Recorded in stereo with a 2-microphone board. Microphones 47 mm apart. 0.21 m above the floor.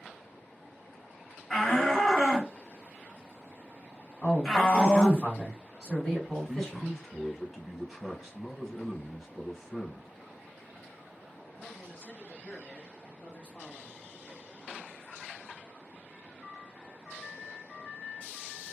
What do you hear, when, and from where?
1.5 s a shout: 5° left (ahead or behind), 1.9 m
4.2 s a man speaking: 15° left (ahead or behind), 1.9 m
6.5 s a man speaking: 5° left (ahead or behind), 1.0 m
11.4 s a man speaking: 20° left (ahead or behind), 1.9 m